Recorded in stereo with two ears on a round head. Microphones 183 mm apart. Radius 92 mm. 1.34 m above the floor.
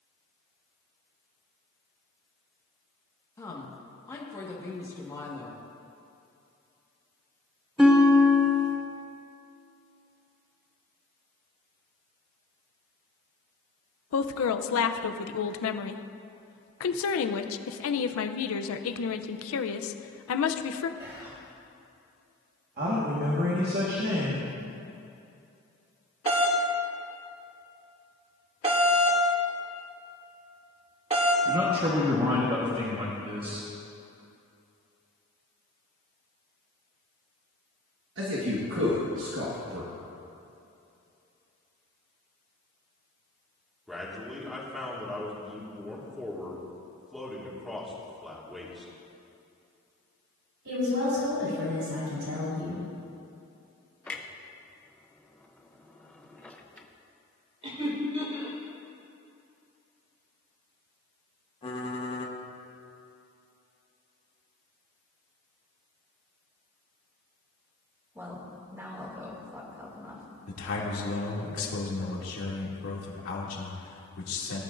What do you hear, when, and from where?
3.4 s a woman speaking: 15° left (ahead or behind), 1.6 m
7.8 s a guitar: 5° right (ahead or behind), 1.3 m
14.1 s a woman speaking: 75° left (ahead or behind), 0.6 m
21.0 s whispering: 30° right (ahead or behind), 1.7 m
22.8 s a man speaking: 45° right (ahead or behind), 1.6 m
26.2 s a doorbell: 30° right (ahead or behind), 1.4 m
31.4 s a man speaking: 30° right (ahead or behind), 1.4 m
38.2 s a man speaking: 65° right (ahead or behind), 1.6 m
43.9 s a man speaking: centre (ahead or behind), 1.9 m
50.6 s a woman speaking: 70° right (ahead or behind), 4 m
54.1 s a clunk: 5° left (ahead or behind), 0.7 m
57.6 s laughter: 30° right (ahead or behind), 4.5 m
61.6 s typing on a keyboard: 25° left (ahead or behind), 1.2 m
68.2 s a woman speaking: 10° right (ahead or behind), 2.5 m
70.5 s a man speaking: 75° left (ahead or behind), 2.5 m